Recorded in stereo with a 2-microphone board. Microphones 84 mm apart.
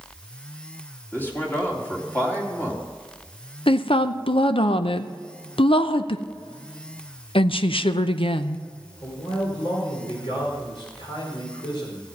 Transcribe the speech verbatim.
This went on for five months. They found blood on it. Blood! And she shivered again. A wild longing beguiled this kindly prison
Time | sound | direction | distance
1.1 | a man speaking | 20° left (ahead or behind) | 2.5 m
3.7 | a woman speaking | 85° left | 0.6 m
9.0 | a man speaking | 65° left (ahead or behind) | 4 m